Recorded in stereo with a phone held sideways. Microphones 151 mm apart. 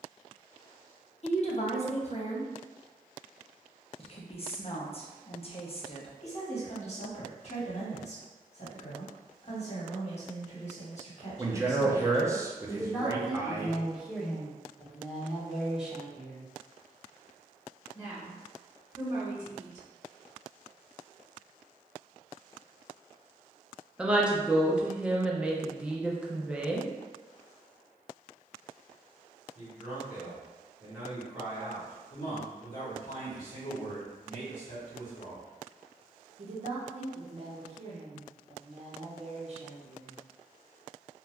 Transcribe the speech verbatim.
Can you devise any plan? It could be smelt and tasted. He's come to supper. Try Menendez, said the girl, unceremoniously introducing Mister Ketchum. When General Burris, with his right eye, and hear him, and then very shabby. Now, whom are we to meet? Am I to go to him and make a deed of convey? You've drunk ale, and now you cry out. Come on, without replying a single word, make a step to withdraw. He did not think the man would hear him, but the man had very shabby.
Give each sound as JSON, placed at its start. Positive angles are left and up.
{"t": 1.2, "sound": "a woman speaking", "side_deg": 45, "distance_m": 0.6}
{"t": 4.0, "sound": "a woman speaking", "side_deg": 40, "distance_m": 0.6}
{"t": 6.2, "sound": "a woman speaking", "side_deg": 45, "distance_m": 1.4}
{"t": 11.4, "sound": "a man speaking", "side_deg": -20, "distance_m": 0.6}
{"t": 12.7, "sound": "a woman speaking", "side_deg": -5, "distance_m": 1.0}
{"t": 17.9, "sound": "a woman speaking", "side_deg": -20, "distance_m": 1.2}
{"t": 24.0, "sound": "a woman speaking", "side_deg": -5, "distance_m": 0.5}
{"t": 29.6, "sound": "a man speaking", "side_deg": -10, "distance_m": 1.1}
{"t": 32.1, "sound": "a man speaking", "side_deg": 50, "distance_m": 1.1}
{"t": 36.4, "sound": "a woman speaking", "side_deg": -45, "distance_m": 0.8}